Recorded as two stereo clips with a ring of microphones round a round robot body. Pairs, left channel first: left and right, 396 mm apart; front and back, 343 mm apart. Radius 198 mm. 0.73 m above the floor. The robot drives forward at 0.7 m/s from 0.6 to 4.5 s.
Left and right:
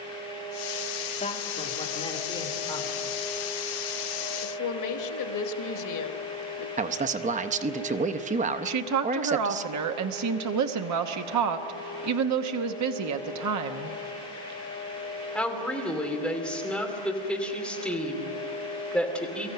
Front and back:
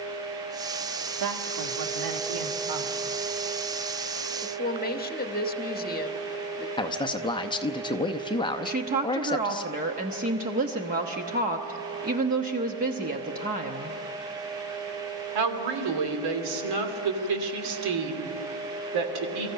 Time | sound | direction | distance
1.2 | a man speaking | 160° left | 2.0 m
4.4 | a woman speaking | 55° left | 1.5 m
6.8 | a man speaking | 55° right | 0.6 m
8.7 | a woman speaking | 120° right | 0.9 m
15.3 | a woman speaking | straight behind | 2.5 m